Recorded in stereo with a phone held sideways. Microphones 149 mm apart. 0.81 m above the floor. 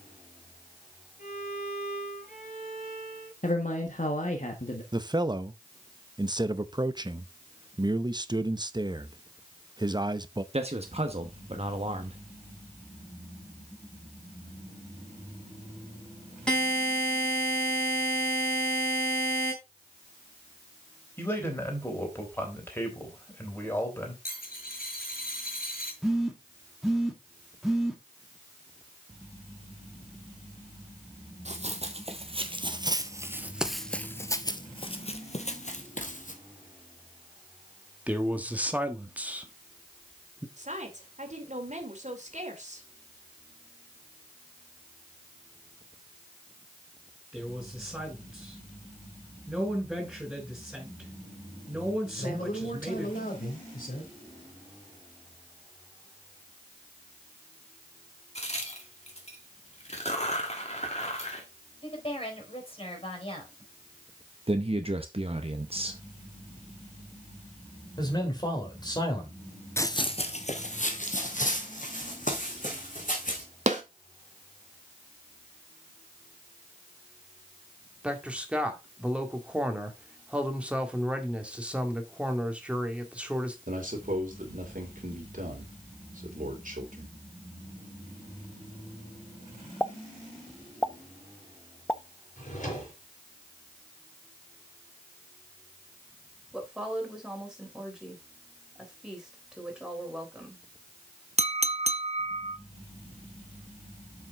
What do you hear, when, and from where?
1.2 s a violin: 70° left (ahead or behind), 4 m
3.4 s a man speaking: 55° left (ahead or behind), 1.4 m
4.9 s a man speaking: 30° right (ahead or behind), 0.6 m
10.5 s a man speaking: 45° right (ahead or behind), 1.1 m
16.5 s a buzzer: 5° left (ahead or behind), 4 m
21.2 s a man speaking: 15° left (ahead or behind), 3.5 m
24.2 s a dropped coin: 80° left, 3.5 m
26.0 s a phone buzzing: centre (ahead or behind), 1.9 m
31.4 s running footsteps: 50° right (ahead or behind), 1.6 m; by 36.4 s 60° left (ahead or behind), 1.6 m
38.1 s a man speaking: 10° right (ahead or behind), 1.3 m
40.6 s a woman speaking: 55° right (ahead or behind), 2.5 m
47.3 s a man speaking: 10° right (ahead or behind), 4.5 m
52.2 s a man speaking: 70° left (ahead or behind), 4 m
58.4 s a crack: 45° left (ahead or behind), 2.0 m
61.8 s a woman speaking: 40° left (ahead or behind), 4.5 m
64.5 s a man speaking: 40° right (ahead or behind), 0.8 m
68.0 s a man speaking: 25° left (ahead or behind), 3 m
69.8 s running footsteps: 20° left (ahead or behind), 0.8 m; by 73.4 s 60° left (ahead or behind), 5 m
73.7 s a snare drum: 50° right (ahead or behind), 1.5 m
78.0 s a man speaking: 10° right (ahead or behind), 1.9 m
83.7 s a man speaking: 60° right (ahead or behind), 3 m
89.8 s a pop: 5° left (ahead or behind), 0.5 m
92.4 s a drawer: 55° left (ahead or behind), 5 m
96.5 s a woman speaking: 5° right (ahead or behind), 3.5 m
101.4 s a clink: 45° right (ahead or behind), 0.5 m